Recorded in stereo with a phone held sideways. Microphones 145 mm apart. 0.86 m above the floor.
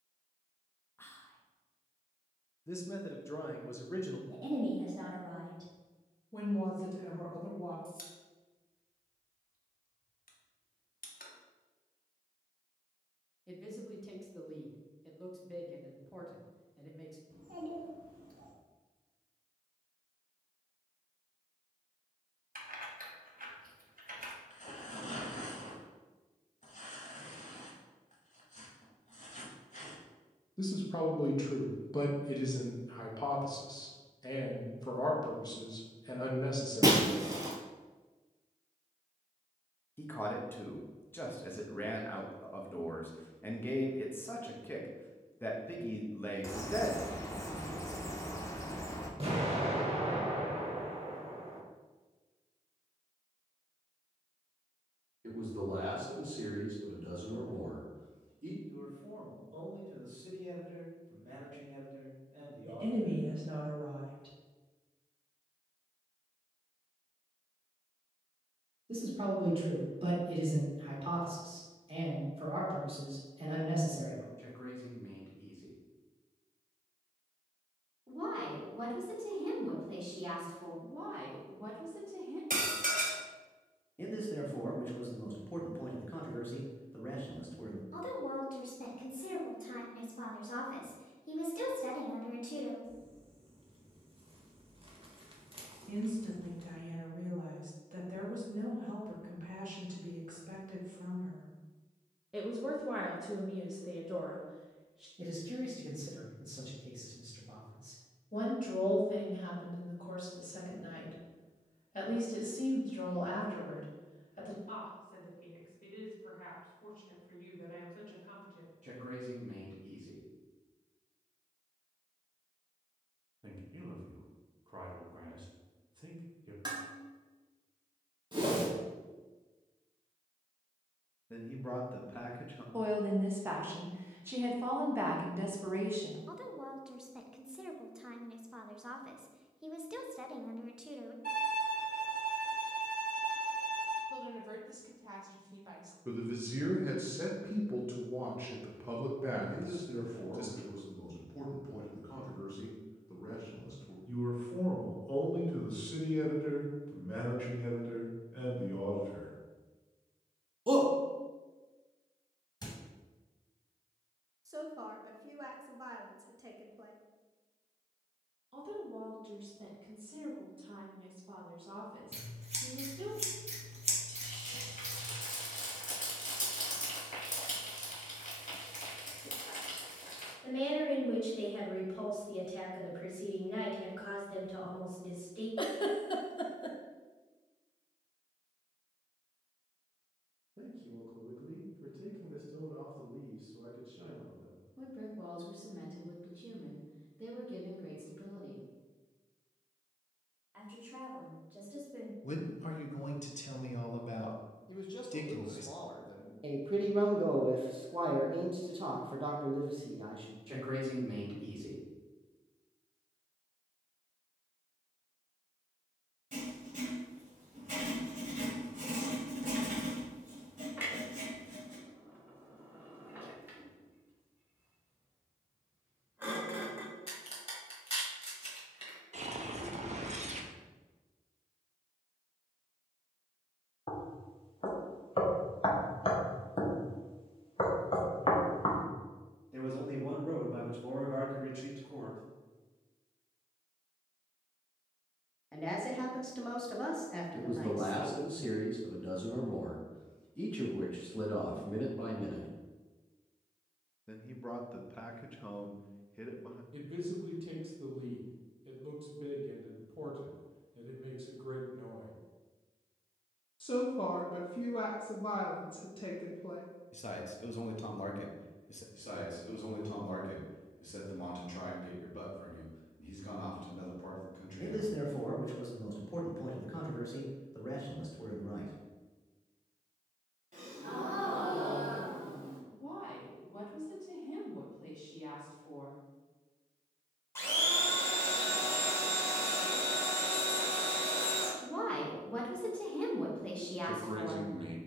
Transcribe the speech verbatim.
This method of drawing was original. The enemy has not arrived. When was it ever otherwise? It visibly takes the lead. It looks big and important, and it makes This is probably true, but it is an hypothesis, and, for our purposes, an unnecessary one. He caught it too, just as it ran out of doors, and gave it such a kick that Biggie lay dead. It was the last in a series of a dozen or more. Each You were formal only to the city editor, the managing editor, and the The author. enemy has not arrived. This is probably true, but it is an hypothesis, and, for our purposes, an unnecessary one. Check raising made easy. Why? What was it to him what place she asked for? Why? What was it to him? In this, therefore, which was the most important point of the controversy, the rationalists were in the... Although Walter spent considerable time in his father's office, he was still studying under a tutor. Instantly, Diana realized that there was no help or compassion to be expected from her. It was worthwhile to amuse Theodora. It is curious to consider, in such a case as Mister Boffin's. One droll thing happened in the course of the second night. At least it seemed droll afterward. At the Ah, said the Phoenix, it is, perhaps, fortunate for you that I am such a competent... Check raising made easy. Think ill of you, cried old Grannis. Think ill. Then he brought the package home. Foiled in this fashion, she had fallen back in desperation. Although Walter spent considerable time in his father's office, he was still studying under a tutor. Children, avert this catastrophe by... For the vizier had set people to watch at the public baths. This, therefore, which was the most important point of the controversy, the rationalists were... You were formal only to the city editor, the managing editor, and the auditor. Oh! So far, but few acts of violence had taken place. Although Walter spent considerable time in his father's office, he was still... The manner in which they had repulsed the attack of the preceding night had caused them to almost mistake... Thank you, Uncle Wiggily, for taking the stone off the leaves so I could shine on them. Wood brick walls were cemented with bitumen. They were given great stability. After traveling just a spoon... When are you going to tell me all about... He was just Dickens. A little smaller than... A pretty rum go if Squire aims to talk for Doctor Livesey, I should... Check raising made easy. Beauregard could retreat to Corinth. And as it happens to most of us after the night... It was the last in a series of a dozen or more, each of which slid off minute by minute. Then he brought the package home, hid it behind... It visibly takes the lead. It looks big and important, and it makes a great noise. So far, but few acts of violence had taken place. Besides, it was only Tom Larkin. Besides, it was only Tom Larkin. Who said the Mont and try and get your butt from you. He's gone off to another part of the country. In this, therefore, which was the most important point of the controversy, the rationalists were in the right. Oh. Why? What was it to him what place she asked for? Why? What was it to him what place she asked for?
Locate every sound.
1.0 s whispering: 15° left (ahead or behind), 0.5 m
2.7 s a man speaking: 20° left (ahead or behind), 0.6 m
4.3 s a woman speaking: 25° right (ahead or behind), 1.0 m
6.3 s a woman speaking: 20° left (ahead or behind), 1.2 m
7.8 s a pop: 80° left, 0.7 m
13.5 s a man speaking: centre (ahead or behind), 1.2 m
17.3 s a child speaking: 75° right (ahead or behind), 1.2 m
22.6 s keys jangling: 75° right (ahead or behind), 0.7 m
24.5 s tearing paper: 60° left (ahead or behind), 1.0 m
30.6 s a man speaking: 30° left (ahead or behind), 0.9 m
36.8 s breaking glass: 25° right (ahead or behind), 0.9 m
40.0 s a man speaking: 15° left (ahead or behind), 0.7 m
46.4 s a bird: 20° left (ahead or behind), 0.6 m
49.2 s an explosion: 45° right (ahead or behind), 1.0 m
55.2 s a man speaking: 70° right (ahead or behind), 2 m
58.6 s a man speaking: 60° right (ahead or behind), 1.9 m
62.6 s a woman speaking: 35° right (ahead or behind), 0.9 m
68.9 s a man speaking: 40° right (ahead or behind), 1.3 m
74.4 s a man speaking: 20° left (ahead or behind), 0.9 m
78.1 s a woman speaking: 35° right (ahead or behind), 2.0 m
80.8 s a woman speaking: 20° right (ahead or behind), 0.7 m
82.5 s dishes clattering: 65° right (ahead or behind), 0.8 m
84.0 s a man speaking: 15° left (ahead or behind), 1.2 m
87.9 s a woman speaking: 65° left (ahead or behind), 1.3 m
92.8 s crumpling: 40° right (ahead or behind), 1.0 m
95.9 s a woman speaking: 65° right (ahead or behind), 1.4 m
102.3 s a woman speaking: 5° right (ahead or behind), 0.6 m
105.2 s a man speaking: 30° right (ahead or behind), 1.0 m
108.3 s a woman speaking: 65° left (ahead or behind), 1.8 m
114.7 s a woman speaking: 75° left (ahead or behind), 1.7 m
118.8 s a man speaking: 60° right (ahead or behind), 1.2 m
123.4 s a man speaking: 30° right (ahead or behind), 0.9 m
126.7 s dishes clattering: 30° right (ahead or behind), 1.0 m
128.3 s a whoosh: 30° right (ahead or behind), 1.0 m
131.3 s a man speaking: 15° left (ahead or behind), 0.9 m
132.7 s a woman speaking: 15° right (ahead or behind), 0.9 m
136.3 s a woman speaking: 5° right (ahead or behind), 0.6 m
141.2 s a violin: 70° right (ahead or behind), 2.0 m
144.1 s a woman speaking: 25° right (ahead or behind), 0.8 m
146.1 s a man speaking: 15° right (ahead or behind), 0.8 m
149.5 s a man speaking: 25° left (ahead or behind), 1.6 m
154.1 s a man speaking: 10° left (ahead or behind), 1.9 m
160.7 s a shout: 35° right (ahead or behind), 0.9 m
162.6 s a squeak: 30° left (ahead or behind), 1.3 m
164.4 s a woman speaking: 25° right (ahead or behind), 0.7 m
168.5 s a woman speaking: 40° right (ahead or behind), 1.1 m
172.1 s scissors: 50° right (ahead or behind), 1.0 m
174.1 s frying: 60° left (ahead or behind), 1.4 m
180.4 s a woman speaking: 25° left (ahead or behind), 2.0 m
185.6 s a giggle: 35° left (ahead or behind), 0.5 m
190.6 s a man speaking: 40° right (ahead or behind), 1.0 m
194.8 s a woman speaking: 10° right (ahead or behind), 1.3 m
200.5 s a woman speaking: 15° right (ahead or behind), 1.5 m
202.2 s a man speaking: 55° left (ahead or behind), 0.7 m
204.7 s a man speaking: 30° left (ahead or behind), 0.7 m
206.4 s a man speaking: 40° right (ahead or behind), 0.6 m
210.5 s a man speaking: 40° right (ahead or behind), 2 m
216.3 s writing: 65° right (ahead or behind), 1.3 m
220.8 s a clunk: 15° right (ahead or behind), 0.9 m
227.1 s a crack: 40° left (ahead or behind), 1.3 m
229.1 s a whoosh: 55° right (ahead or behind), 0.5 m
233.9 s knocking: 40° left (ahead or behind), 0.7 m
239.5 s a man speaking: 10° right (ahead or behind), 1.2 m
245.5 s a woman speaking: 5° left (ahead or behind), 1.1 m
247.3 s a man speaking: 10° left (ahead or behind), 1.5 m
254.1 s a man speaking: 10° left (ahead or behind), 0.6 m
256.7 s a man speaking: 40° right (ahead or behind), 1.0 m
263.6 s a woman speaking: 35° left (ahead or behind), 0.6 m
266.9 s a man speaking: 55° left (ahead or behind), 0.6 m
268.9 s a man speaking: 60° left (ahead or behind), 1.5 m
274.6 s a man speaking: 25° left (ahead or behind), 1.2 m
280.5 s a gasp: 65° right (ahead or behind), 1.3 m
282.7 s a woman speaking: 55° left (ahead or behind), 1.4 m
287.4 s a blender: 15° left (ahead or behind), 1.1 m
291.6 s a woman speaking: 10° left (ahead or behind), 0.9 m
293.8 s a man speaking: 40° right (ahead or behind), 0.7 m